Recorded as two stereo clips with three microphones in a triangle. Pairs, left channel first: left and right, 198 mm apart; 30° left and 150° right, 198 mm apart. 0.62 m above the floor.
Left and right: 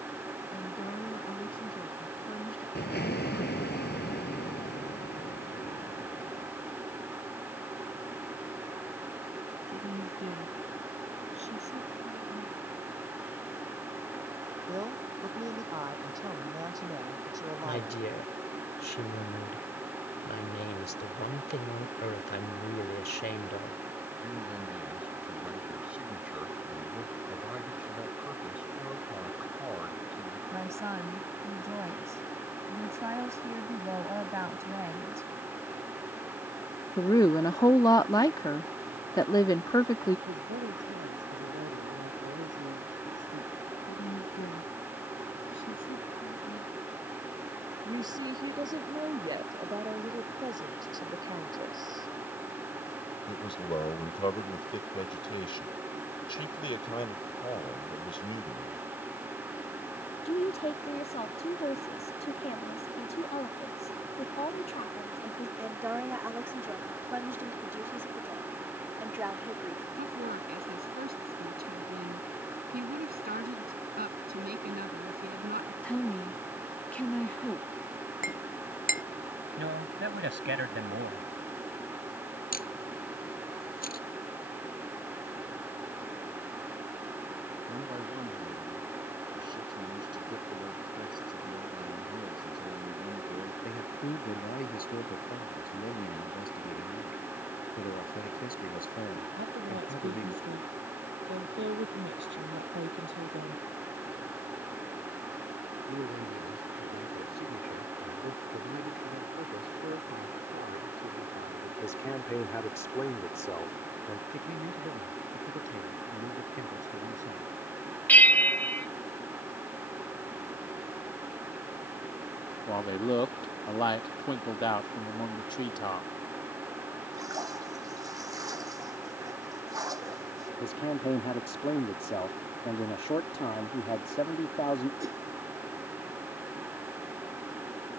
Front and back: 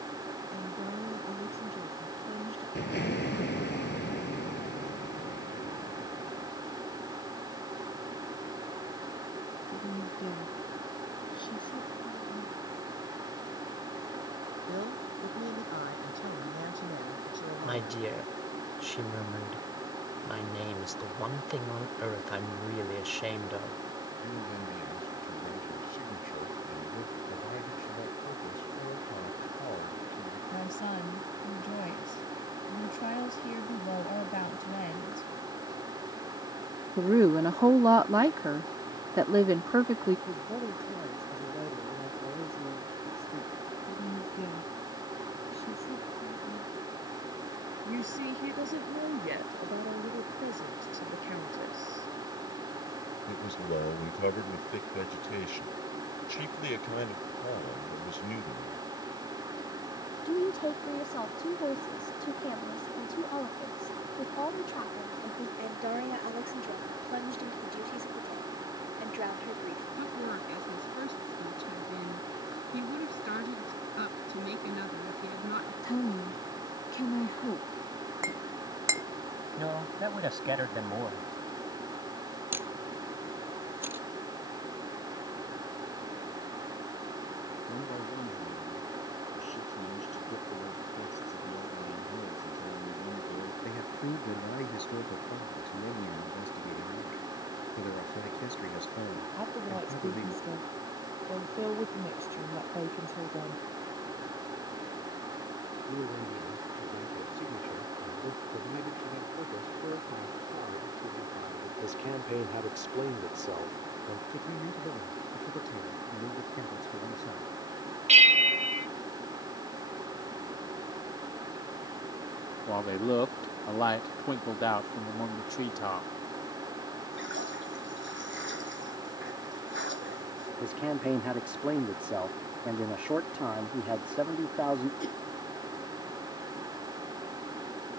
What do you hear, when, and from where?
0.5 s a woman speaking: 155° left
2.8 s an explosion: 60° left
9.7 s a woman speaking: 35° right
14.7 s a man speaking: 160° right
17.6 s a woman speaking: 120° left
24.2 s a man speaking: 5° right
30.5 s a woman speaking: 15° right
37.0 s a woman speaking: 150° left
40.3 s a man speaking: 75° right
43.8 s a woman speaking: 85° left
47.9 s a woman speaking: 160° right
53.3 s a man speaking: 30° left
60.2 s a woman speaking: 75° left
65.6 s a woman speaking: 165° right
70.0 s a woman speaking: 130° right
75.8 s a woman speaking: 25° left
78.2 s a clink: 135° left
79.6 s a man speaking: 80° right
82.5 s a camera shutter: 130° left
87.7 s a man speaking: 25° right
93.6 s a man speaking: 45° left
99.4 s a woman speaking: 75° right
105.9 s a man speaking: 110° right
111.8 s a man speaking: 165° left
114.3 s a man speaking: 40° right
118.1 s a bell: 170° left
122.7 s a man speaking: 65° left
127.1 s a splash: 160° right
130.6 s a man speaking: 130° left
135.0 s a whoosh: 15° right